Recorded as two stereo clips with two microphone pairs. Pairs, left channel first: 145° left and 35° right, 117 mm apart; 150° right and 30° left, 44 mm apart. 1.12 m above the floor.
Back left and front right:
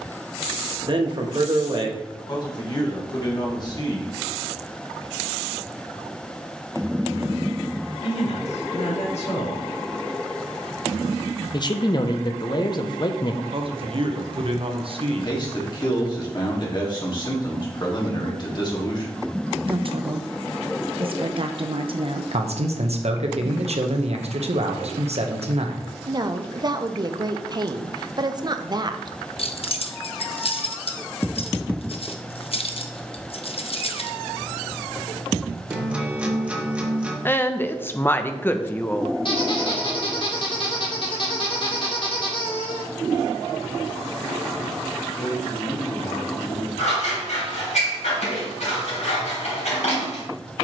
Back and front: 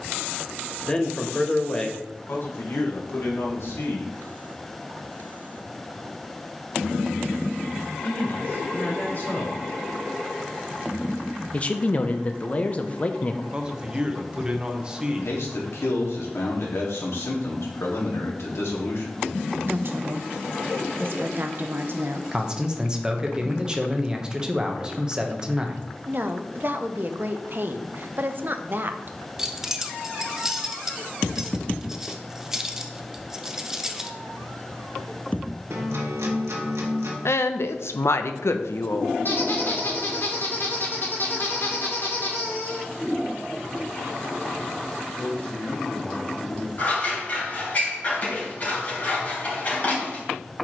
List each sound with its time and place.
0.9 s a man speaking: 80° right, 1.0 m
2.3 s a man speaking: 165° right, 1.5 m
8.0 s a man speaking: 170° left, 2 m
11.5 s a man speaking: 170° left, 0.6 m
13.5 s a man speaking: 35° right, 0.9 m
15.1 s a man speaking: 165° right, 2 m
19.7 s a woman speaking: straight ahead, 0.8 m
22.3 s a man speaking: 40° right, 0.9 m
26.1 s a woman speaking: 5° left, 0.6 m
29.4 s keys jangling: 110° left, 0.6 m
35.7 s a guitar: 45° left, 1.1 m
37.2 s a woman speaking: 145° right, 0.6 m
39.2 s a squeak: 175° right, 1.4 m
45.2 s a man speaking: 145° left, 2 m
46.8 s scissors: 160° left, 3 m